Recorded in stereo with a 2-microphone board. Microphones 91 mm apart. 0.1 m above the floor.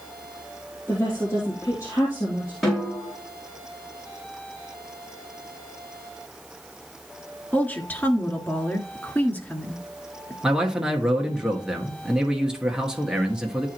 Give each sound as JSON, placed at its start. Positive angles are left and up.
{"t": 0.9, "sound": "a woman speaking", "side_deg": 35, "distance_m": 3.0}
{"t": 2.6, "sound": "a snare drum", "side_deg": 5, "distance_m": 5.5}
{"t": 7.5, "sound": "a woman speaking", "side_deg": 20, "distance_m": 1.1}
{"t": 10.4, "sound": "a man speaking", "side_deg": -10, "distance_m": 1.3}